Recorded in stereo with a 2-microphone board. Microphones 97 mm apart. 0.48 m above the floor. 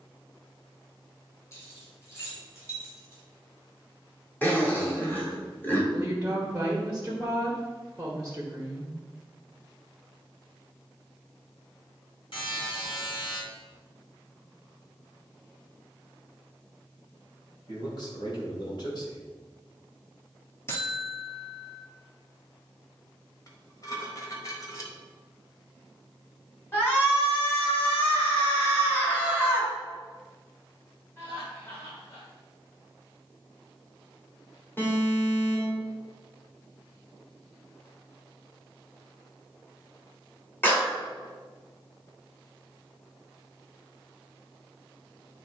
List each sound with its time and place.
1.5 s keys jangling: 30° left (ahead or behind), 3 m
4.4 s a zipper: 20° left (ahead or behind), 1.9 m
5.9 s a woman speaking: 15° right (ahead or behind), 1.4 m
12.3 s a buzzer: 60° left (ahead or behind), 3 m
17.7 s a man speaking: 50° left (ahead or behind), 2.5 m
20.7 s a buzzer: 25° left (ahead or behind), 1.7 m
23.5 s dishes clattering: 40° left (ahead or behind), 1.4 m
26.7 s a shout: 25° left (ahead or behind), 3 m
31.2 s laughter: 25° left (ahead or behind), 3.5 m
34.8 s an alarm: 20° left (ahead or behind), 2 m
40.6 s a clap: 20° left (ahead or behind), 2.5 m